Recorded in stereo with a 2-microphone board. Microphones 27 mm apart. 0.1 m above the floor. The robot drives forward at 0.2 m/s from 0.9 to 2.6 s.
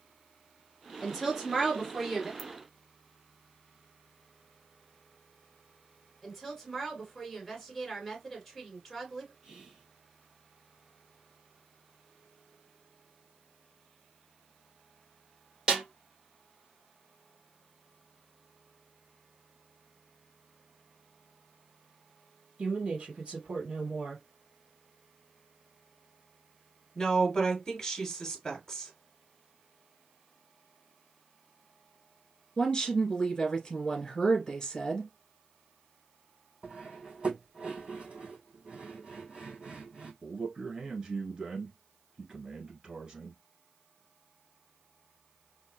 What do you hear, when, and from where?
1.0 s a woman speaking: 10° right (ahead or behind), 1.7 m
2.4 s a ringtone: 10° left (ahead or behind), 0.9 m
6.2 s a woman speaking: 10° left (ahead or behind), 1.5 m
9.4 s whispering: 25° right (ahead or behind), 1.4 m
15.7 s a snare drum: 30° right (ahead or behind), 1.5 m
22.6 s a woman speaking: 35° right (ahead or behind), 2 m
26.9 s a woman speaking: 25° left (ahead or behind), 1.7 m
32.6 s a woman speaking: 30° left (ahead or behind), 1.7 m
36.6 s cutlery clinking: 40° right (ahead or behind), 2 m
40.2 s a man speaking: 25° right (ahead or behind), 1.1 m